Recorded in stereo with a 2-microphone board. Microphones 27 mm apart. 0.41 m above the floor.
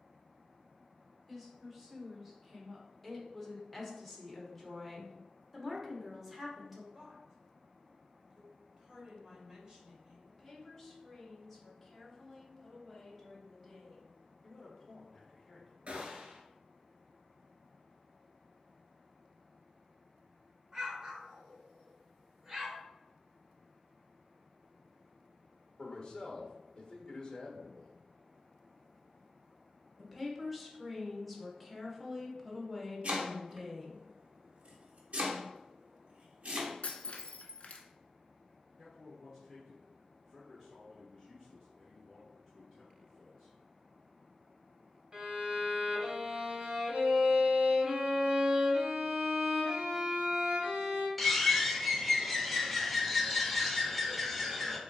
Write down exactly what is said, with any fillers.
His pursuers came up. It was an ecstasy of joy. The Marken girls happened to walk. Pardon my mentioning it. Paper screens were carefully put away during the day. You wrote a poem after hearing it. For myself, I think it is admirable. The paper screens were carefully put away during the day. Capital once taken, Frederick's holiday was useless any longer to attempt defense.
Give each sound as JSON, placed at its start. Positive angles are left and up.
{"t": 1.3, "sound": "a woman speaking", "side_deg": 0, "distance_m": 1.0}
{"t": 3.0, "sound": "a woman speaking", "side_deg": 5, "distance_m": 0.9}
{"t": 5.5, "sound": "a woman speaking", "side_deg": -5, "distance_m": 0.9}
{"t": 6.9, "sound": "a woman speaking", "side_deg": -35, "distance_m": 1.7}
{"t": 10.3, "sound": "a woman speaking", "side_deg": 5, "distance_m": 1.7}
{"t": 14.4, "sound": "a man speaking", "side_deg": 20, "distance_m": 1.2}
{"t": 15.9, "sound": "a gunshot", "side_deg": -60, "distance_m": 0.9}
{"t": 20.7, "sound": "an explosion", "side_deg": -20, "distance_m": 1.0}
{"t": 25.8, "sound": "a man speaking", "side_deg": 25, "distance_m": 0.9}
{"t": 30.0, "sound": "a woman speaking", "side_deg": 0, "distance_m": 0.9}
{"t": 33.0, "sound": "chopping", "side_deg": -60, "distance_m": 1.0}
{"t": 36.8, "sound": "breaking glass", "side_deg": 65, "distance_m": 0.6}
{"t": 38.8, "sound": "a man speaking", "side_deg": -10, "distance_m": 1.6}
{"t": 45.1, "sound": "a violin", "side_deg": -45, "distance_m": 1.1}
{"t": 51.2, "sound": "a bird", "side_deg": 5, "distance_m": 0.6}